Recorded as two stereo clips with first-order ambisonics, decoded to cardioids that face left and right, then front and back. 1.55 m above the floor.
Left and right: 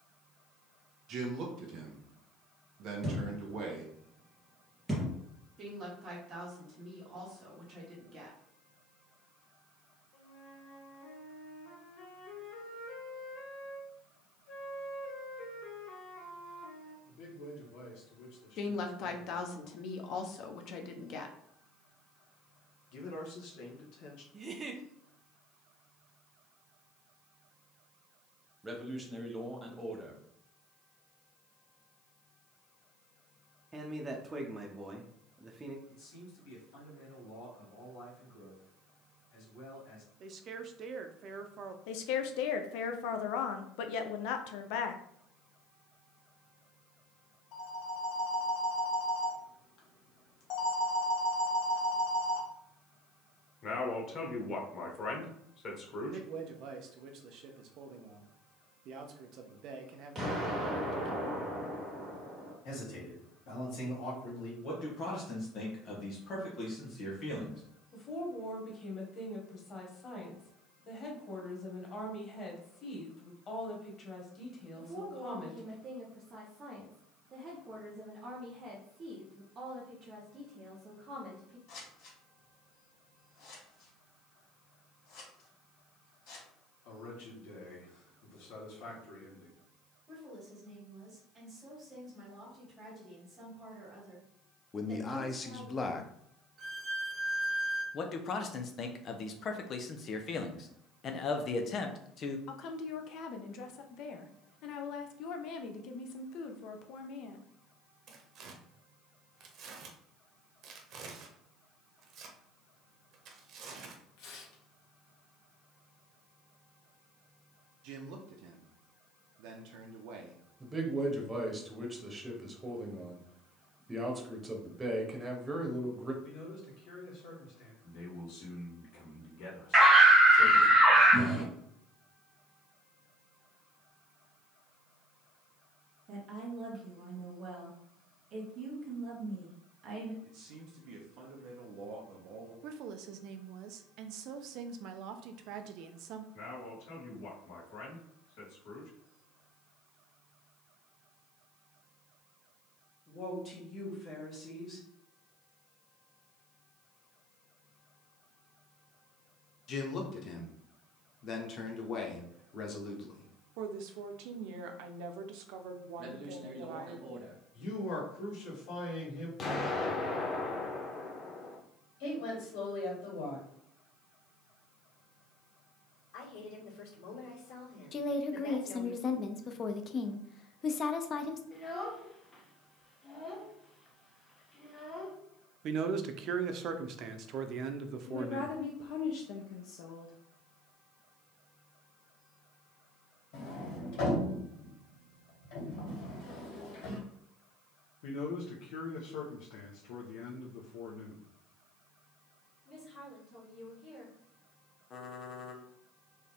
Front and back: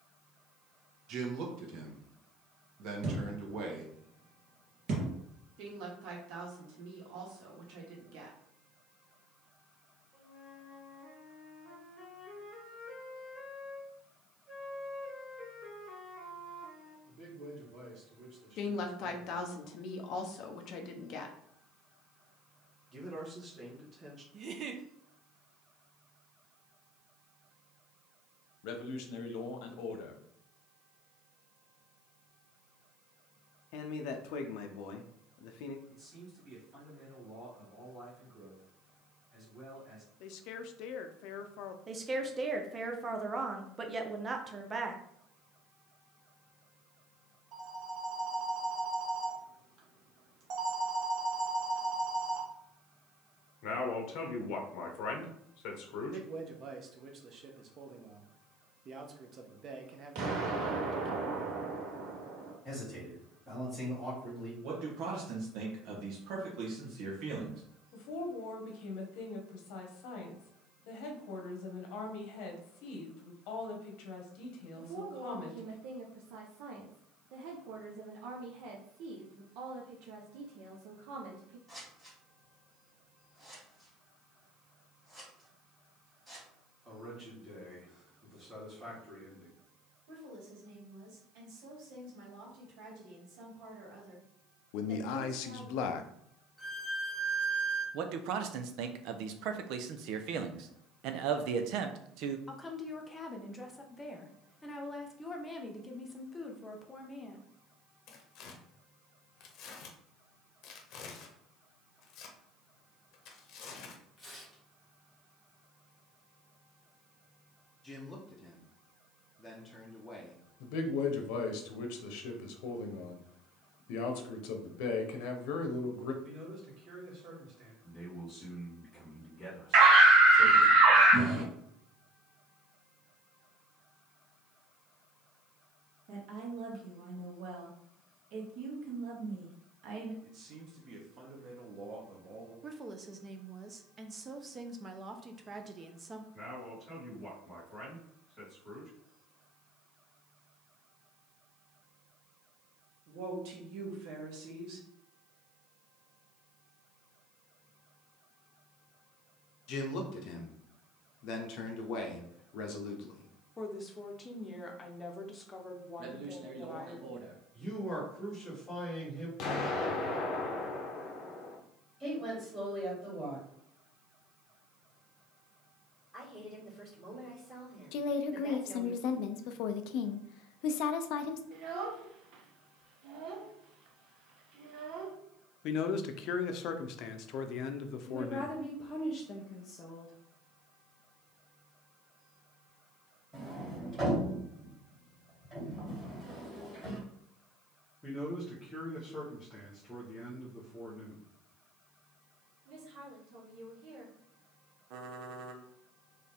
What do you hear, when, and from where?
1.1 s a man speaking: 140° right, 1.3 m
3.0 s a thud: 175° right, 2 m
5.6 s a woman speaking: 150° right, 1.9 m
10.1 s a flute: 95° left, 1.7 m
17.1 s a man speaking: 125° left, 1.8 m
18.6 s a woman speaking: 45° left, 0.8 m
22.9 s a man speaking: 115° left, 1.3 m
24.3 s a giggle: 150° right, 0.6 m
28.6 s a man speaking: 10° right, 0.9 m
33.7 s a man speaking: 15° right, 0.6 m
35.9 s a man speaking: 100° left, 2.5 m
40.2 s a woman speaking: 30° right, 0.5 m
41.9 s a woman speaking: 105° left, 0.6 m
47.5 s a phone ringing: 130° left, 1.3 m
53.6 s a man speaking: 35° left, 1.3 m
56.0 s a man speaking: 125° right, 0.7 m
60.1 s an explosion: 160° right, 2 m
62.6 s a man speaking: 100° left, 2.5 m
64.6 s a man speaking: 145° left, 1.2 m
67.9 s a woman speaking: 25° left, 1.4 m
74.8 s a woman speaking: 155° right, 0.8 m
81.7 s scissors: 105° left, 3 m
86.8 s a man speaking: 110° left, 2 m
90.1 s a woman speaking: 175° right, 2.5 m
94.7 s a man speaking: 20° left, 0.6 m
96.6 s a violin: 80° right, 1.2 m
97.9 s a man speaking: 150° left, 0.7 m
102.5 s a woman speaking: 70° left, 0.7 m
108.1 s tearing paper: 40° right, 0.8 m
114.2 s tearing paper: 75° left, 1.7 m
117.8 s a man speaking: 85° right, 0.7 m
120.6 s a man speaking: 10° right, 0.8 m
126.2 s a man speaking: 125° left, 2.0 m
127.8 s a man speaking: 85° left, 2.5 m
129.7 s a scream: 170° right, 2.5 m
136.1 s a woman speaking: 150° right, 1.6 m
140.2 s a man speaking: 125° right, 1.0 m
142.6 s a woman speaking: 110° right, 0.5 m
146.3 s a man speaking: 90° left, 2.5 m
153.1 s a woman speaking: 160° left, 1.6 m
159.7 s a man speaking: 35° left, 1.1 m
163.6 s a woman speaking: 75° right, 0.7 m
166.0 s a man speaking: 140° right, 1.0 m
167.5 s a man speaking: 85° left, 2 m
169.4 s an explosion: 35° left, 1.2 m
172.0 s a woman speaking: 100° left, 2.5 m
176.1 s a woman speaking: 95° left, 2.5 m
177.9 s a woman speaking: 25° left, 0.5 m
181.5 s a child speaking: 165° left, 1.0 m
185.6 s a man speaking: 40° right, 0.6 m
188.1 s a woman speaking: 70° left, 0.7 m
193.3 s a sliding door: 100° left, 3 m
198.0 s a man speaking: 85° left, 1.0 m
202.7 s a woman speaking: 155° left, 1.7 m
204.9 s typing on a keyboard: 150° left, 0.7 m